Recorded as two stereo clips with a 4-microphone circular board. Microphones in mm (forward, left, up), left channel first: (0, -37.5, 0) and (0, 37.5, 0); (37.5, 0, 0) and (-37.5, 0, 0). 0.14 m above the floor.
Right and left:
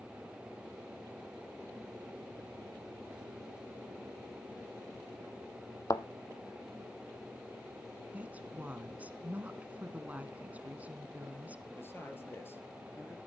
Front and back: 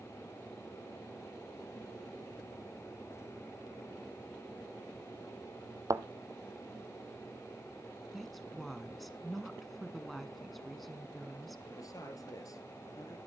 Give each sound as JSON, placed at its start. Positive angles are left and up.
{"t": 5.9, "sound": "a thud", "azimuth_deg": -135, "distance_m": 0.7}
{"t": 8.1, "sound": "a woman speaking", "azimuth_deg": 90, "distance_m": 1.1}
{"t": 11.7, "sound": "a man speaking", "azimuth_deg": -30, "distance_m": 2.5}